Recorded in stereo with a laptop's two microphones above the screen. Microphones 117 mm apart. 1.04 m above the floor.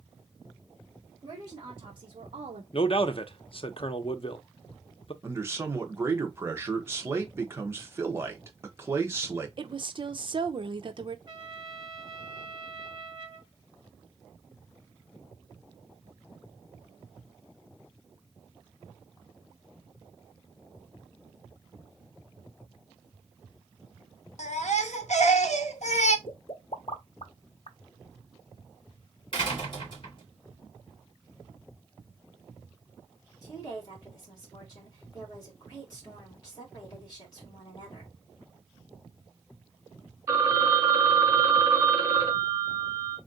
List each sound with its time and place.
1.2 s a woman speaking: 30° right (ahead or behind), 1.4 m; by 2.6 s 65° right (ahead or behind), 0.5 m
2.7 s a man speaking: 50° left (ahead or behind), 0.6 m
5.2 s a man speaking: 20° right (ahead or behind), 0.8 m
9.6 s a woman speaking: 45° right (ahead or behind), 0.6 m
11.3 s a trumpet: 35° right (ahead or behind), 1.3 m
24.4 s a baby crying: 80° left, 0.8 m
26.3 s a pop: 55° left (ahead or behind), 0.6 m
29.3 s a door slam: 45° left (ahead or behind), 2 m
33.4 s a woman speaking: 35° left (ahead or behind), 2.5 m
40.3 s a phone ringing: 30° right (ahead or behind), 0.8 m